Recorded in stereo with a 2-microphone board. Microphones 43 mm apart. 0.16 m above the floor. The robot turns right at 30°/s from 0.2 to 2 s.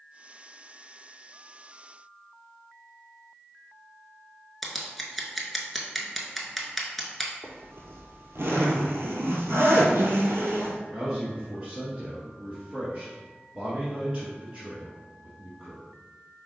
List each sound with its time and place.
4.6 s scissors: centre (ahead or behind), 0.7 m
7.4 s a zipper: 70° right (ahead or behind), 1.0 m
10.9 s a man speaking: 20° right (ahead or behind), 1.8 m